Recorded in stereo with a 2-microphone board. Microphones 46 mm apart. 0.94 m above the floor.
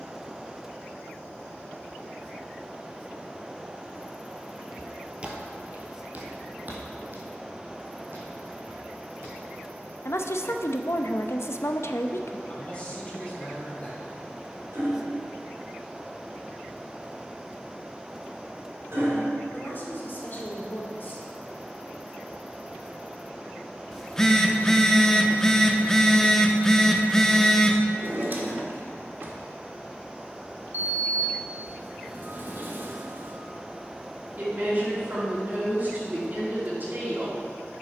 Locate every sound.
4.7 s footsteps: 10° right (ahead or behind), 1.0 m; by 9.9 s 50° right (ahead or behind), 4.5 m
10.1 s a woman speaking: 65° left (ahead or behind), 0.6 m
12.5 s a man speaking: 30° left (ahead or behind), 3 m
14.7 s hammering: 60° right (ahead or behind), 3 m
19.5 s a woman speaking: 45° left (ahead or behind), 2.5 m
23.9 s a phone buzzing: 10° left (ahead or behind), 0.7 m
27.9 s a drawer: 45° right (ahead or behind), 1.4 m
30.7 s a sliding door: 45° right (ahead or behind), 1.0 m
34.4 s a woman speaking: 40° right (ahead or behind), 2.5 m